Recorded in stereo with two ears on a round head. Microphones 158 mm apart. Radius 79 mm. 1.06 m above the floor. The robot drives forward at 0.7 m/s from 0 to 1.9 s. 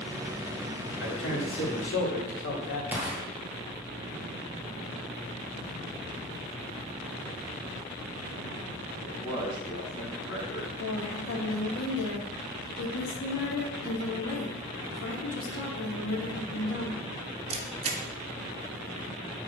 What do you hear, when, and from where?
1.0 s a man speaking: 70° left (ahead or behind), 2.5 m; by 2.8 s 80° left, 2.5 m
2.9 s a gunshot: 10° right (ahead or behind), 1.1 m
9.1 s a man speaking: 70° left (ahead or behind), 2 m
10.8 s a woman speaking: 80° left, 1.2 m
17.5 s a camera shutter: 30° right (ahead or behind), 0.7 m